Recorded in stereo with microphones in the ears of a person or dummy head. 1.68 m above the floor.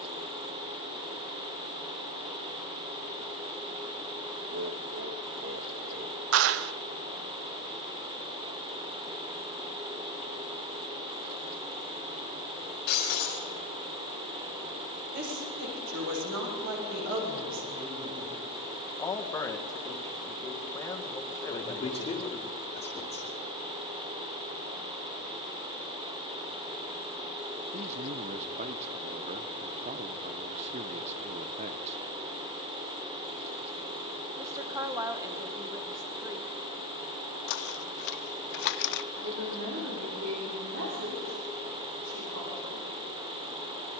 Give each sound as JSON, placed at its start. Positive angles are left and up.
{"t": 4.5, "sound": "laughter", "side_deg": -65, "distance_m": 2.0}
{"t": 6.3, "sound": "a clap", "side_deg": -65, "distance_m": 0.5}
{"t": 12.9, "sound": "breaking glass", "side_deg": 55, "distance_m": 8.0}
{"t": 15.1, "sound": "a woman speaking", "side_deg": -75, "distance_m": 6.0}
{"t": 19.0, "sound": "a man speaking", "side_deg": 15, "distance_m": 1.9}
{"t": 21.5, "sound": "a man speaking", "side_deg": 25, "distance_m": 2.0}
{"t": 27.7, "sound": "a man speaking", "side_deg": -30, "distance_m": 0.8}
{"t": 34.4, "sound": "a woman speaking", "side_deg": -15, "distance_m": 1.1}
{"t": 37.5, "sound": "knocking", "side_deg": 60, "distance_m": 0.6}
{"t": 39.1, "sound": "a woman speaking", "side_deg": -70, "distance_m": 4.0}